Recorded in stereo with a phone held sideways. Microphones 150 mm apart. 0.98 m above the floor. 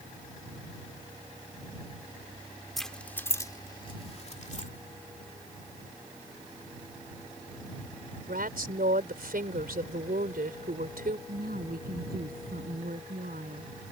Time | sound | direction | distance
2.8 | keys jangling | centre (ahead or behind) | ?
8.3 | a woman speaking | 80° right | ?
11.3 | a woman speaking | 90° right | ?